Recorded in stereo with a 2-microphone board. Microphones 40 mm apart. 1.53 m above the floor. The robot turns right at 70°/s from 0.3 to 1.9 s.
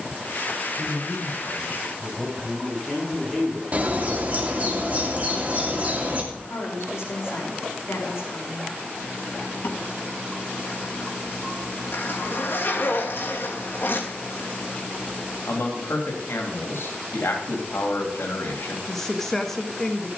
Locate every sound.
0.8 s a man speaking: 90° right, 6.5 m; by 2.3 s 10° right, 6.5 m
2.4 s a man speaking: 5° left (ahead or behind), 4 m
3.7 s a bird: 35° right (ahead or behind), 2.5 m
6.3 s a woman speaking: 80° left, 4 m
9.0 s a zipper: 65° left (ahead or behind), 2.5 m
15.5 s a man speaking: 70° left (ahead or behind), 3 m
18.9 s a woman speaking: 5° left (ahead or behind), 1.8 m